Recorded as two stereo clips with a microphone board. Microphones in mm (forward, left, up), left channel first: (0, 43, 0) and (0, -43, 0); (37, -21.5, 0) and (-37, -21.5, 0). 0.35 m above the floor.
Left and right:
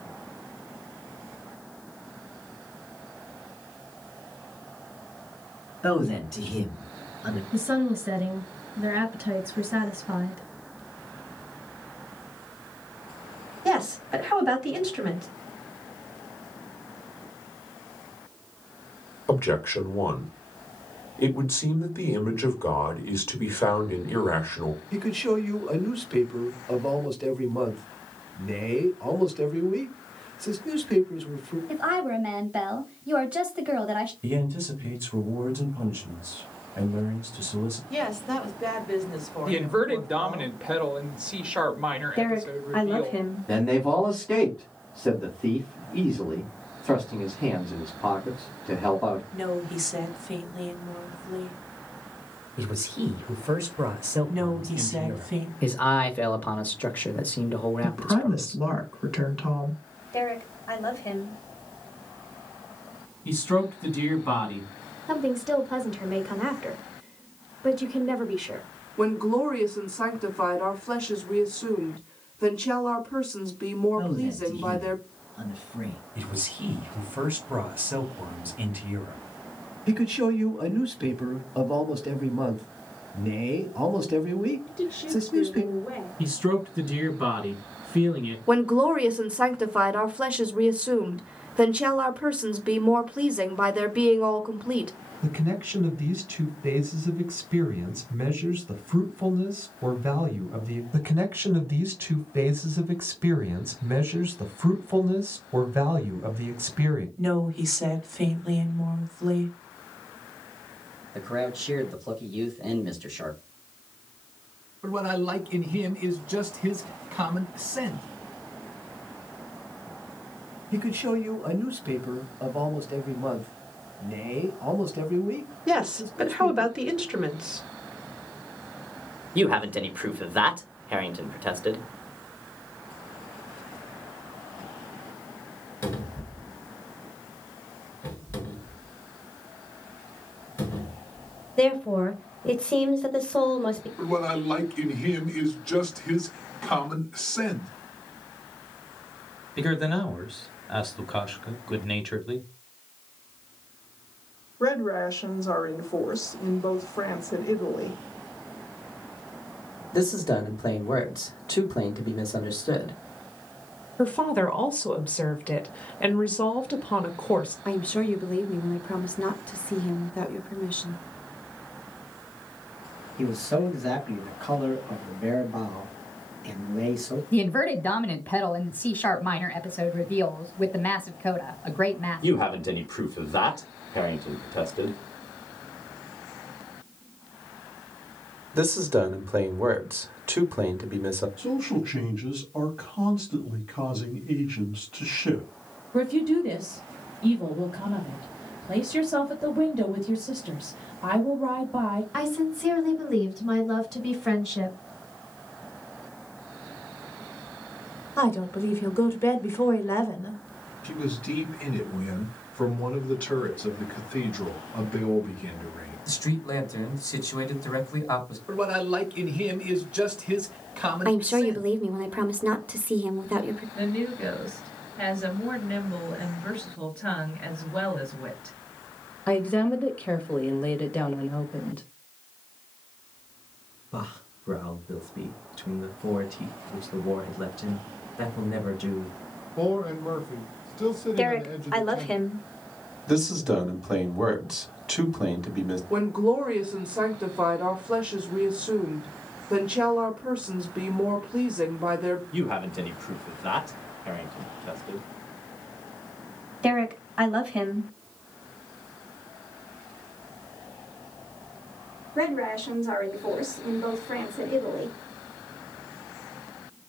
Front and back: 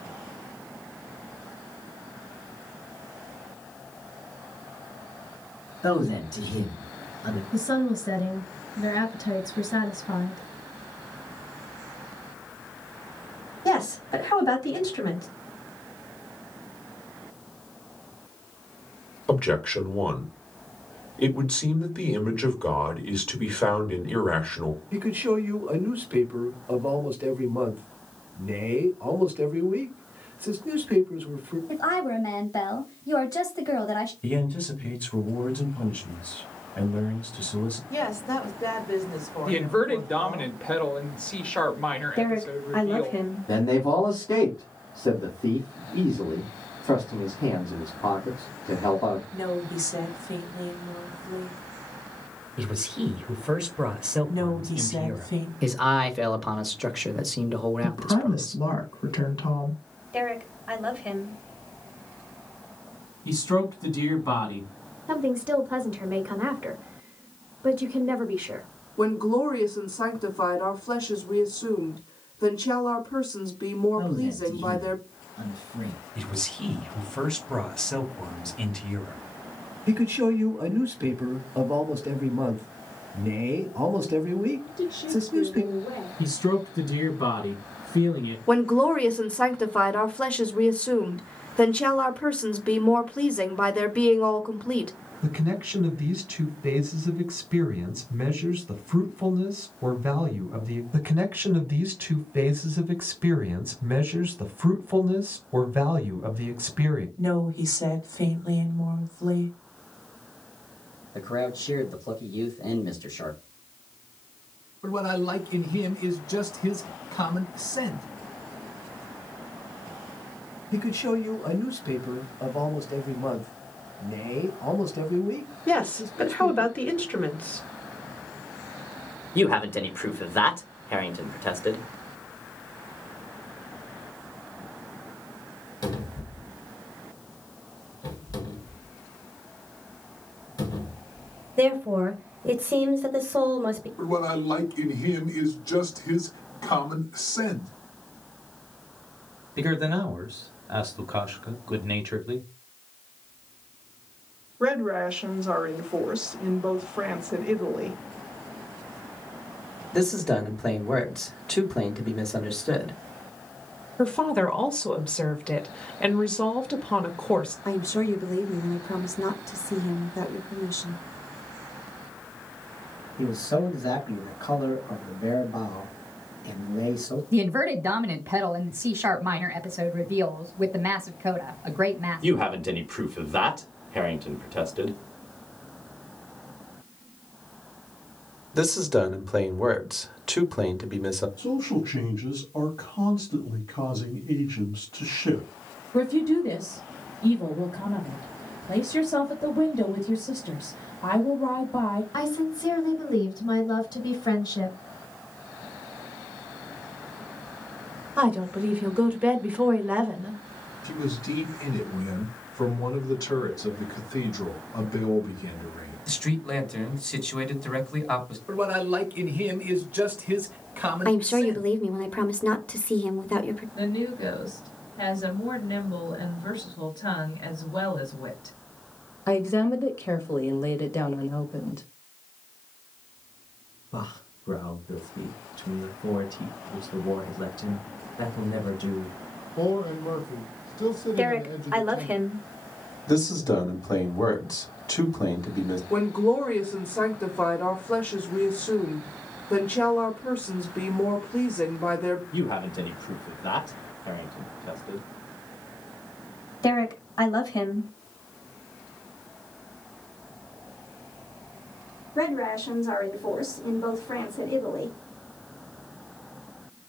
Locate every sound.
5.8 s a man speaking: 15° left, 3.5 m; by 7.4 s 15° right, 4 m
7.5 s a woman speaking: 25° right, 2 m
13.6 s a woman speaking: 10° right, 3 m
19.3 s a man speaking: 60° left, 1.7 m
24.9 s a man speaking: straight behind, 1.2 m
31.7 s a woman speaking: 20° right, 2.0 m
34.2 s a man speaking: 55° right, 1.3 m
37.9 s a woman speaking: 5° left, 1.9 m
39.5 s a woman speaking: 40° right, 1.1 m
42.2 s a woman speaking: 30° left, 1.1 m
43.5 s a man speaking: 10° left, 2.0 m
49.3 s a woman speaking: straight ahead, 1.8 m
52.6 s a man speaking: 115° right, 1.0 m
54.3 s a woman speaking: 10° right, 3 m
55.6 s a man speaking: 95° left, 0.9 m
57.8 s a woman speaking: straight ahead, 3 m
60.1 s a woman speaking: 115° left, 1.7 m
63.2 s a man speaking: 20° left, 3 m
65.1 s a woman speaking: 170° right, 1.1 m
69.0 s a woman speaking: 10° left, 2.5 m
74.0 s a man speaking: 15° right, 4 m
76.2 s a man speaking: 70° right, 1.4 m
79.9 s a man speaking: 160° right, 1.2 m
84.6 s a woman speaking: 15° left, 4 m
86.2 s a man speaking: 15° right, 3 m
88.5 s a woman speaking: 40° right, 0.9 m
95.2 s a man speaking: 130° right, 1.5 m
100.9 s a man speaking: 135° right, 1.3 m
107.2 s a woman speaking: straight ahead, 2.5 m
111.1 s a man speaking: 5° right, 3 m
114.8 s a man speaking: 15° right, 2.5 m
120.7 s a man speaking: 30° right, 1.5 m
125.7 s a woman speaking: 25° right, 1.2 m
129.3 s a man speaking: 30° right, 1.1 m
135.8 s a cupboard door: 25° left, 1.9 m
141.6 s a woman speaking: 160° left, 1.1 m
144.0 s a man speaking: 10° left, 2.5 m
149.6 s a man speaking: straight behind, 1.1 m
154.6 s a woman speaking: 110° left, 1.1 m
159.9 s a man speaking: 75° left, 1.3 m
164.0 s a woman speaking: 50° left, 1.1 m
167.7 s a woman speaking: 25° left, 1.1 m
173.2 s a man speaking: straight ahead, 3.5 m
177.3 s a woman speaking: 150° left, 1.1 m
182.2 s a man speaking: 105° left, 1.3 m
188.5 s a man speaking: 100° right, 1.0 m
191.4 s a man speaking: 10° right, 2.5 m
195.9 s a woman speaking: 10° right, 1.9 m
202.1 s a woman speaking: straight ahead, 4 m
208.2 s a woman speaking: 125° left, 1.0 m
210.8 s a man speaking: 20° left, 3 m
216.1 s a man speaking: 75° left, 1.7 m
218.5 s a man speaking: 150° right, 1.4 m
221.1 s a woman speaking: 45° right, 0.9 m
223.8 s a woman speaking: 15° left, 4 m
229.3 s a woman speaking: 30° left, 1.2 m
233.9 s a man speaking: straight ahead, 3.5 m
239.6 s a man speaking: 5° left, 3 m
241.2 s a woman speaking: 160° left, 1.0 m
243.1 s a man speaking: 5° right, 2.5 m
245.9 s a woman speaking: 30° right, 1.0 m
252.3 s a man speaking: 5° left, 3 m
256.6 s a woman speaking: 15° right, 1.9 m
262.1 s a woman speaking: 20° left, 2 m